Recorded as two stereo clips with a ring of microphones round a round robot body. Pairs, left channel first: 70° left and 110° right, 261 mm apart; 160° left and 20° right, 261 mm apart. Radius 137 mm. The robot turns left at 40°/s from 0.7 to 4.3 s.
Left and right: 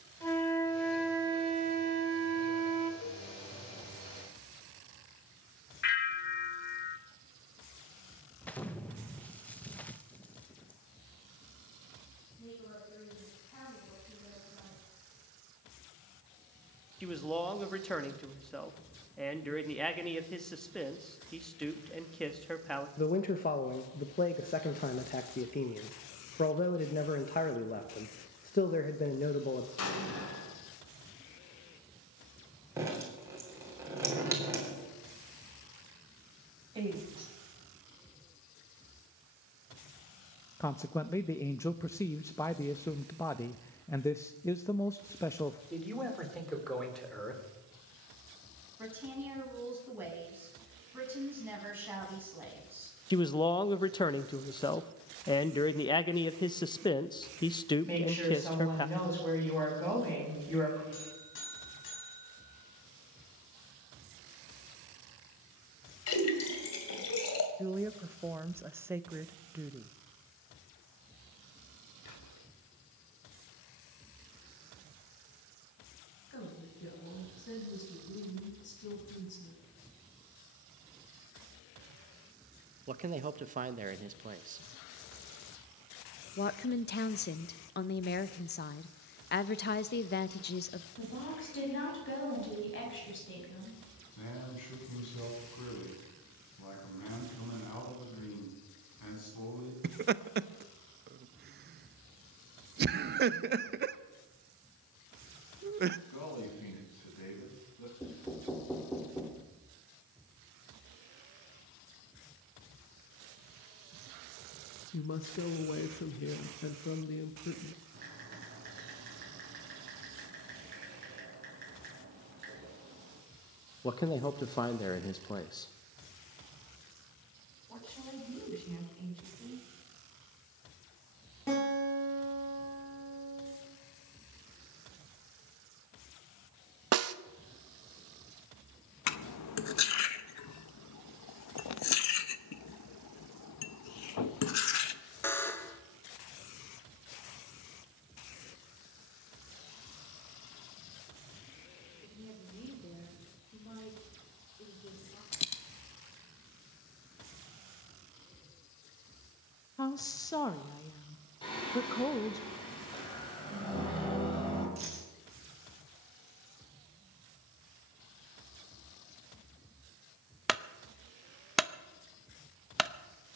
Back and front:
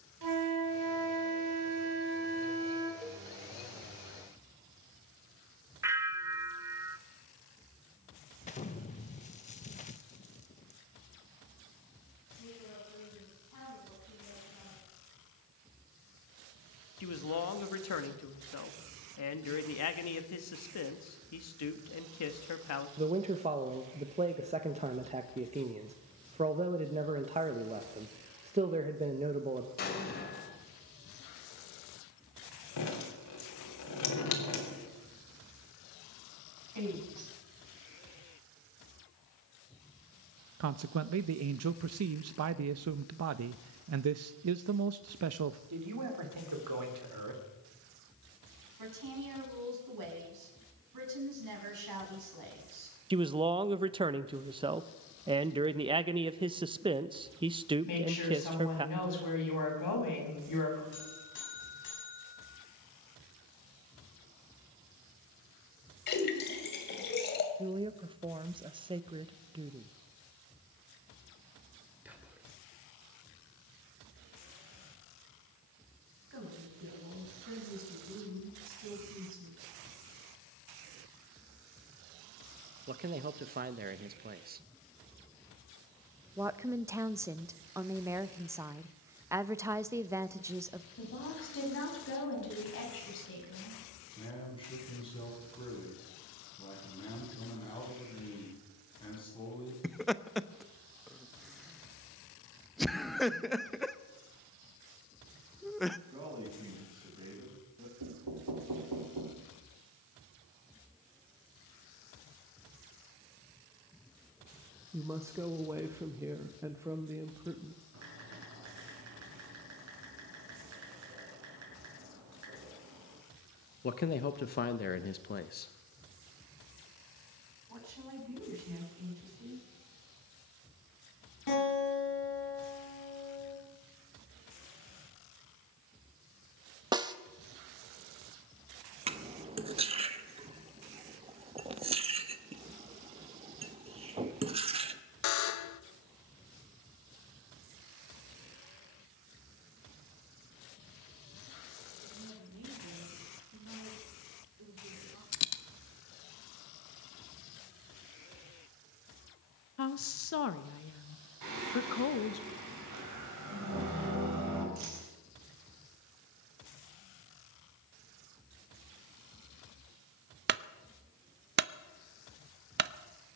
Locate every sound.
0.2 s a flute: 15° right, 1.3 m; by 2.9 s 100° right, 1.3 m
3.0 s a cowbell: 70° left, 1.5 m; by 3.3 s 60° left, 1.5 m
5.8 s a bell: 50° left, 0.9 m
8.4 s an explosion: 145° left, 0.8 m
12.4 s a woman speaking: 140° left, 8.5 m
17.0 s a man speaking: 155° left, 1.5 m
23.0 s a man speaking: 30° left, 0.9 m
29.8 s an explosion: 100° left, 2.5 m
32.8 s dripping: 170° left, 3.5 m
36.7 s a woman speaking: 40° right, 5 m
40.6 s a man speaking: 10° right, 0.5 m
45.7 s a man speaking: 20° right, 3 m
48.8 s a woman speaking: 30° right, 6 m
53.1 s a man speaking: 20° left, 0.5 m
57.9 s a woman speaking: 150° left, 7 m
60.9 s a buzzer: 110° left, 6.5 m
66.1 s a splash: 105° left, 2.5 m
67.6 s a woman speaking: 50° right, 0.6 m
72.0 s whispering: 60° left, 2.5 m
76.3 s a woman speaking: 20° left, 6 m
82.9 s a man speaking: 65° right, 0.7 m
86.4 s a woman speaking: 50° left, 0.6 m
91.0 s a woman speaking: 115° left, 6.5 m
94.1 s a man speaking: 85° left, 6.5 m
99.8 s laughter: 110° right, 0.6 m
106.1 s a man speaking: 50° left, 5.5 m
108.0 s knocking: 20° right, 1.3 m
114.9 s a woman speaking: 55° left, 0.8 m
117.9 s typing on a keyboard: 55° right, 4.5 m
123.8 s a man speaking: 135° left, 0.7 m
127.7 s a woman speaking: 15° right, 7 m
131.5 s a guitar: 150° left, 8.5 m
136.9 s a snare drum: 95° right, 0.8 m
139.1 s cutlery clinking: 45° left, 0.6 m
145.2 s a buzzer: 150° left, 0.7 m
152.0 s a woman speaking: 5° left, 3 m
155.3 s a dropped coin: 135° left, 0.6 m
159.8 s a woman speaking: 140° left, 0.6 m
161.4 s singing: 5° right, 3 m
164.8 s a dropped coin: 45° right, 5 m
170.5 s a clunk: 25° right, 0.6 m